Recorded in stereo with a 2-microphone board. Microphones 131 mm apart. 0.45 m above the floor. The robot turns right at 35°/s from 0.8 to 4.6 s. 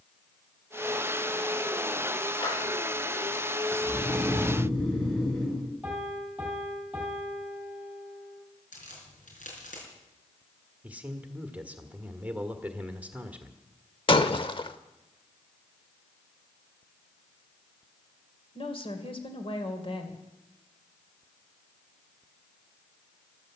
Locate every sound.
2.4 s a clap: 35° left (ahead or behind), 8.5 m; by 2.5 s 40° left (ahead or behind), 8.5 m
3.8 s snoring: 35° left (ahead or behind), 5.5 m; by 5.7 s 5° left (ahead or behind), 5.5 m
5.8 s a piano: 10° right (ahead or behind), 4 m
8.7 s a crack: 80° left, 5.5 m
10.8 s a man speaking: 10° right (ahead or behind), 1.5 m
14.1 s breaking glass: 40° left (ahead or behind), 0.8 m
18.6 s a woman speaking: 45° left (ahead or behind), 2 m